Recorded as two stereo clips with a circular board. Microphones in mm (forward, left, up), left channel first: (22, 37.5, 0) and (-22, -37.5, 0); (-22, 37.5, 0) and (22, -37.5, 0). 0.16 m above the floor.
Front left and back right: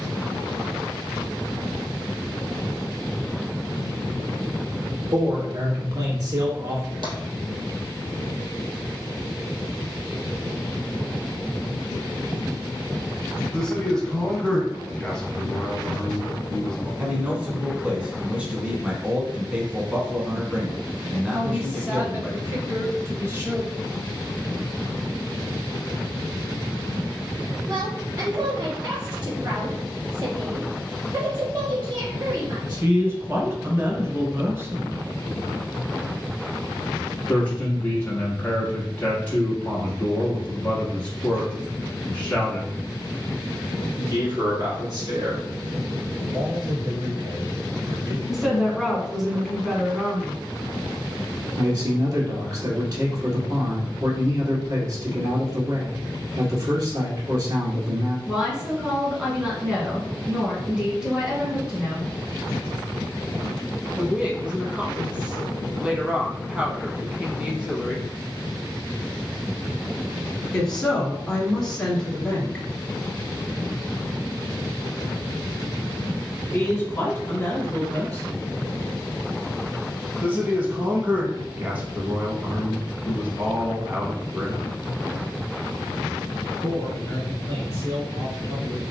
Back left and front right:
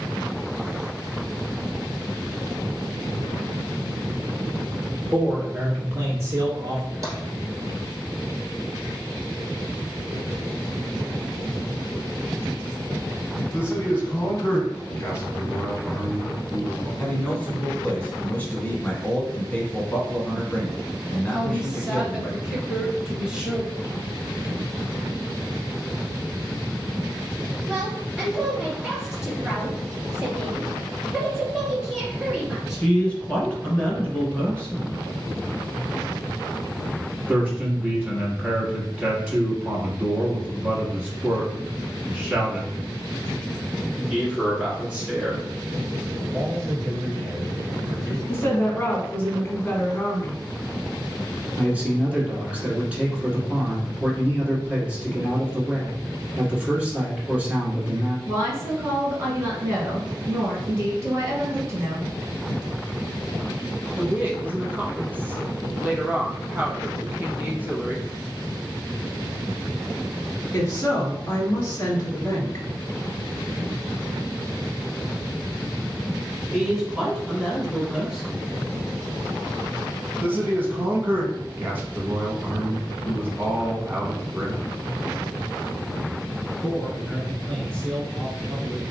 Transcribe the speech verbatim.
Four, American plane sailed off. The city is conquered. Having no suitable place in which to leave my old and faithful buffalo hunter Brinkley, and now wishing to kill him. But kicker to be sure. Well, I'm going my best to throw, said Davy, but it's a bet he can't hurry much. He is quite a manageable person. Thurston beat an imperative tattoo upon the door with the butt of his quirt and shouted. He gave her a rapid stare. Walls had been repaired. He said that Ralph was in the Confederate Army. I have seen other dogs that would take for the farm or any other place to get out of the way at the first sight or sound of the map. Why so called I do not know, nor, indeed, do I ever hope to know. The Whig was an accomplice. Later on, however, became the auxiliary. If so, I must send to the bank. He is quite a manageable person. The city is conquered, gasped the royal army, who was all out of breath. Four American planes sailed off the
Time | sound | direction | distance
5.1 | a man speaking | 130° right | 1.8 m
7.0 | tapping | 105° right | 1.7 m
13.5 | a man speaking | 130° left | 1.7 m
17.0 | a man speaking | 175° left | 1.6 m
21.3 | a woman speaking | 135° right | 1.9 m
27.7 | a woman speaking | 140° right | 1.5 m
32.8 | a man speaking | 170° right | 1.4 m
37.3 | a man speaking | straight ahead | 1.2 m
44.0 | a man speaking | 140° right | 1.9 m
46.2 | a man speaking | 105° right | 1.9 m
48.3 | a woman speaking | 155° left | 1.3 m
51.6 | a man speaking | 130° right | 1.5 m
58.3 | a woman speaking | 50° right | 1.9 m
63.9 | a woman speaking | 65° right | 1.0 m
70.5 | a woman speaking | 130° left | 1.3 m
76.5 | a man speaking | 15° left | 1.9 m
80.2 | a man speaking | 80° right | 1.1 m
86.6 | a man speaking | 40° left | 1.5 m